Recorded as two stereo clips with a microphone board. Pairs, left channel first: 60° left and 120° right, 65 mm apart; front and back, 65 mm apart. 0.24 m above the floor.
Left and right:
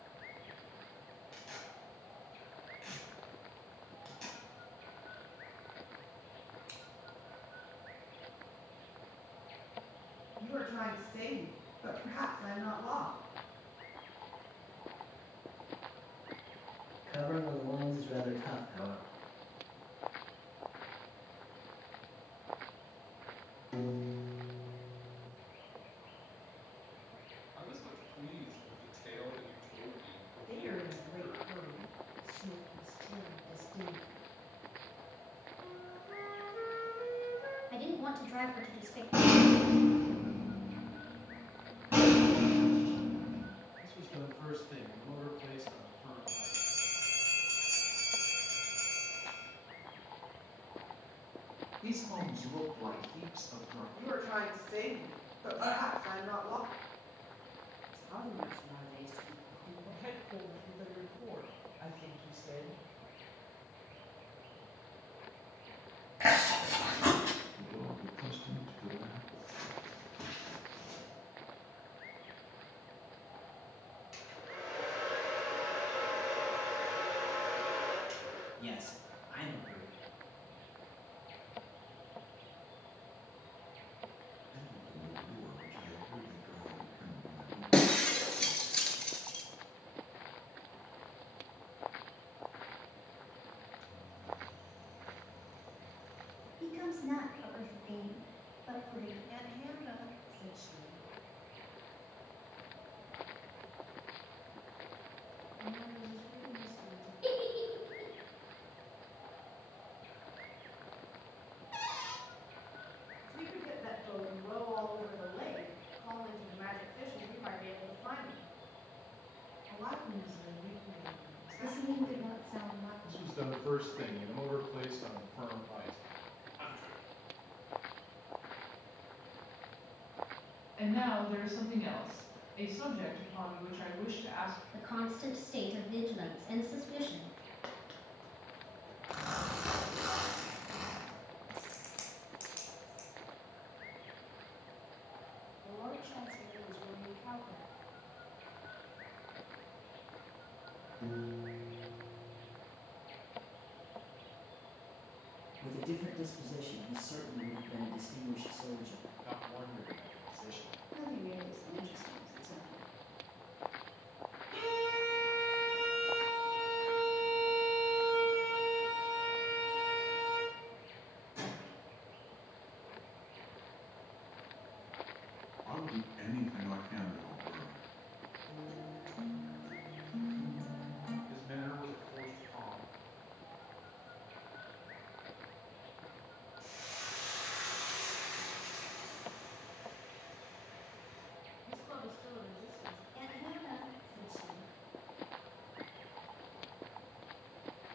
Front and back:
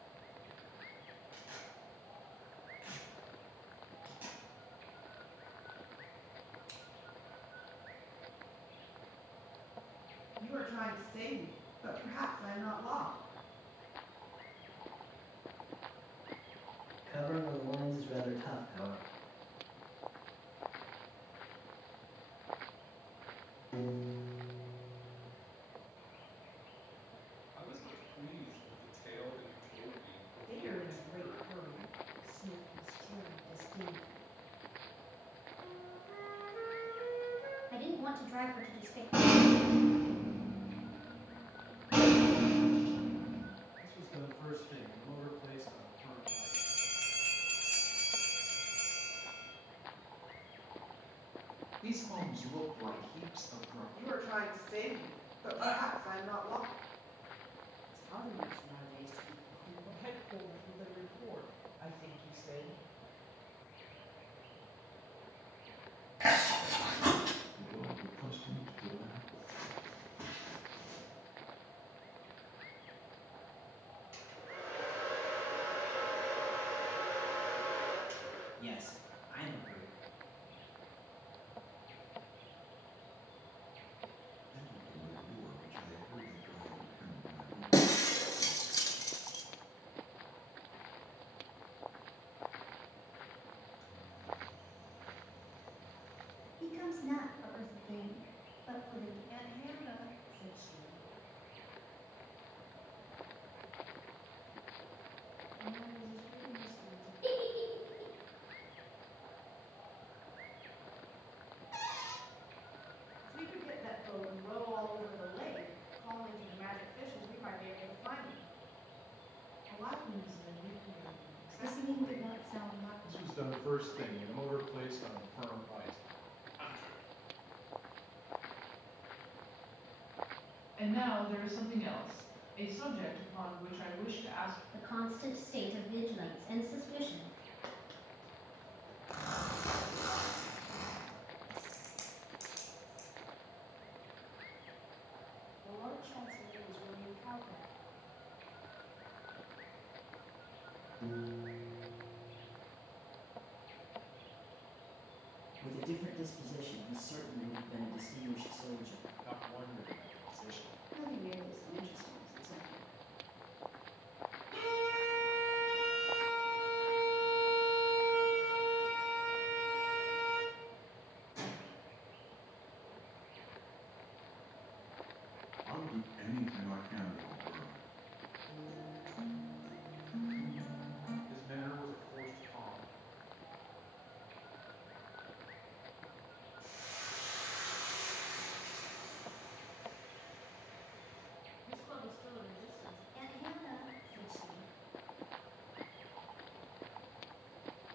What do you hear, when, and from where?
1.3 s tearing paper: 140° left, 1.5 m
6.7 s scissors: 160° right, 1.0 m
10.4 s a woman speaking: 90° left, 2.0 m
17.1 s a man speaking: 90° left, 2.0 m
23.7 s a piano: 30° right, 0.9 m
27.6 s a man speaking: 5° right, 1.6 m
30.5 s a woman speaking: 115° left, 1.8 m
35.6 s a flute: 120° right, 2 m
37.7 s a woman speaking: 140° left, 1.9 m
39.1 s a rattle: 140° right, 1.5 m
43.8 s a man speaking: 10° right, 1.2 m
46.3 s a bell: 110° right, 0.8 m
51.8 s a woman speaking: 145° right, 2 m
53.9 s a woman speaking: 150° right, 2.5 m
55.6 s a shout: 125° right, 1.7 m
57.9 s a woman speaking: 165° right, 2 m
59.9 s a woman speaking: 175° right, 1.1 m
66.2 s chewing: 165° right, 2.5 m
67.6 s a man speaking: 45° right, 1.3 m
69.3 s scissors: 140° left, 2.5 m
74.1 s a hair dryer: 160° left, 2 m
78.6 s a man speaking: 45° left, 1.3 m
84.5 s a man speaking: 155° right, 1.8 m
87.7 s breaking glass: 15° right, 0.6 m
93.6 s a microwave: 20° right, 1.3 m
96.6 s a woman speaking: 65° right, 1.4 m
99.3 s a woman speaking: 30° right, 1.3 m
105.6 s a woman speaking: 165° left, 2 m
107.2 s a giggle: straight behind, 1.2 m
111.7 s a cupboard door: 10° left, 0.6 m
113.2 s a woman speaking: 95° left, 2.5 m
119.7 s a woman speaking: 125° right, 2 m
121.6 s a woman speaking: 95° right, 1.4 m
123.0 s a man speaking: 145° right, 1.1 m
126.6 s a man speaking: 130° right, 1.6 m
130.8 s a woman speaking: 50° left, 1.5 m
134.7 s a woman speaking: 170° left, 1.5 m
137.4 s footsteps: 155° left, 0.9 m; by 139.0 s straight behind, 2 m
139.1 s a zipper: 40° right, 0.8 m
141.5 s a crack: 5° left, 1.4 m
145.6 s a woman speaking: 115° left, 2.0 m
151.0 s a piano: 165° right, 2.5 m
155.6 s a man speaking: 160° left, 1.9 m
159.2 s a man speaking: 75° right, 1.1 m
160.9 s a woman speaking: 140° right, 2.5 m
164.5 s a violin: 170° right, 2 m
171.3 s a microwave: 165° right, 2 m
175.7 s a man speaking: 130° left, 1.3 m
178.5 s a guitar: 5° right, 1.8 m
181.3 s a man speaking: 165° right, 1.1 m
186.6 s frying: 145° left, 2 m
191.7 s a woman speaking: 75° left, 1.7 m
193.1 s a woman speaking: 80° left, 1.8 m